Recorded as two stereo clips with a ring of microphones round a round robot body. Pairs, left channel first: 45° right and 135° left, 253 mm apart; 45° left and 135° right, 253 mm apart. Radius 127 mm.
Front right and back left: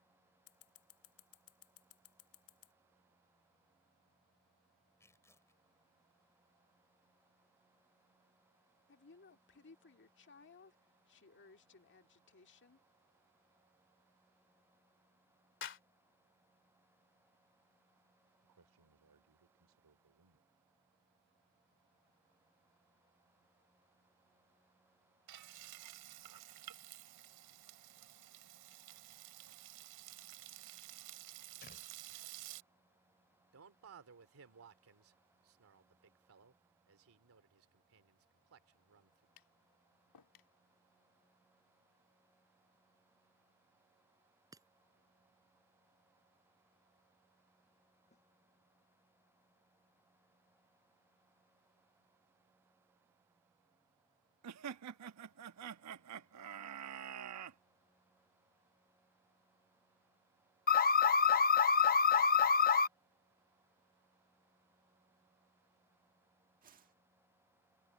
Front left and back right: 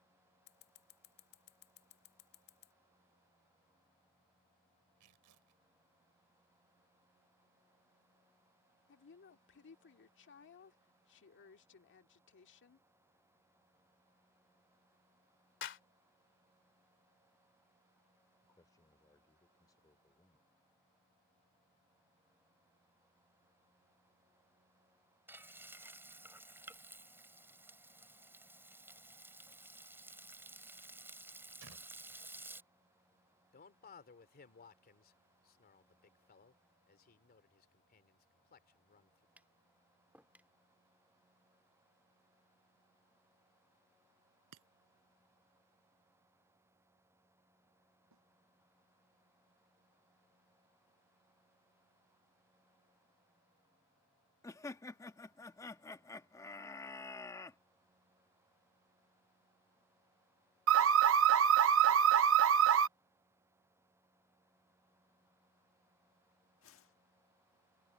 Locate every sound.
0.5 s scissors: 5° right
5.0 s tearing paper: 125° right
8.9 s a woman speaking: straight ahead
15.6 s a clap: straight ahead
18.4 s a man speaking: 120° left
25.3 s frying: 145° left
31.6 s a door slam: 100° right
33.5 s a man speaking: 100° left
39.4 s tapping: 50° right
44.5 s breaking glass: 150° right
48.1 s a snare drum: 110° right
54.4 s laughter: 125° left
60.7 s an alarm: 100° right
66.6 s a whoosh: 80° left